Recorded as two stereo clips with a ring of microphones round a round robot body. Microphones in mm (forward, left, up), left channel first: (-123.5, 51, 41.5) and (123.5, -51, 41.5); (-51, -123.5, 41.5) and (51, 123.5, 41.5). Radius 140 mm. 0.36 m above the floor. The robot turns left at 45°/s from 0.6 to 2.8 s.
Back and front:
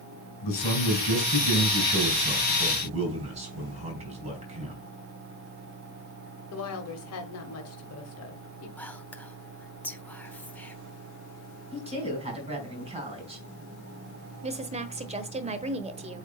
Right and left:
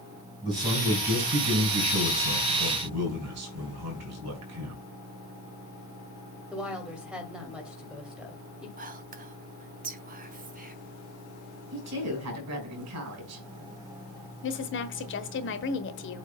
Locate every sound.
0.4 s a man speaking: 140° left, 4 m; by 4.8 s 45° left, 4 m
6.5 s a woman speaking: 155° left, 1.8 m
8.8 s whispering: 80° left, 0.9 m
11.7 s a woman speaking: 45° left, 4 m
14.4 s a woman speaking: 85° right, 1.2 m